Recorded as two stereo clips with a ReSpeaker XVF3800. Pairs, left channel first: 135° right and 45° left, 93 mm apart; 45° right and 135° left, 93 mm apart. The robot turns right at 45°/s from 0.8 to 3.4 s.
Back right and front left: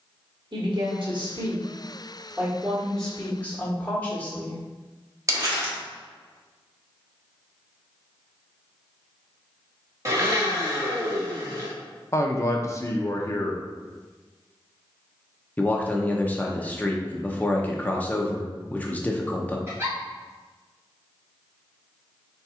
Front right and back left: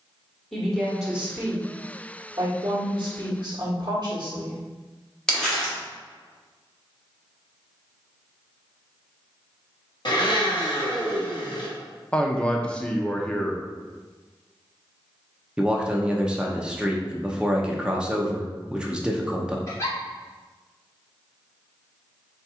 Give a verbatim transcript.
He began to speak, like one who speaks unconsciously. I'm glad to see you are here. He walked on the other side of the street, and before I could cross over, which was difficult,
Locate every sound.
0.5 s a woman speaking: 40° left, 1.4 m; by 4.6 s 155° left, 1.4 m
5.3 s crumpling: 30° left, 1.4 m
10.1 s a blender: 10° right, 1.3 m
12.1 s a man speaking: 115° right, 0.6 m
15.6 s a man speaking: 165° right, 0.6 m
19.7 s a giggle: 5° right, 1.5 m